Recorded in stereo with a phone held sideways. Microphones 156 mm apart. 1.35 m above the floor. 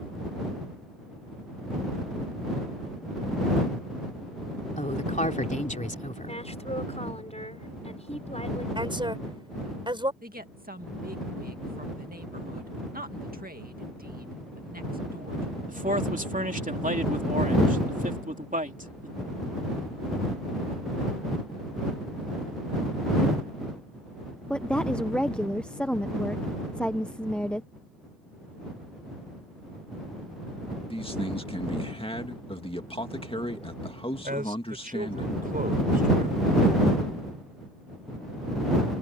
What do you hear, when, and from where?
4.8 s a woman speaking: 55° left (ahead or behind)
6.3 s a woman speaking: 45° left (ahead or behind)
8.8 s a woman speaking: 35° right (ahead or behind)
10.2 s a woman speaking: 70° right (ahead or behind)
15.7 s a man speaking: 60° right (ahead or behind)
24.5 s a woman speaking: 5° left (ahead or behind)
30.9 s a man speaking: 35° left (ahead or behind)
34.2 s a man speaking: 65° right (ahead or behind)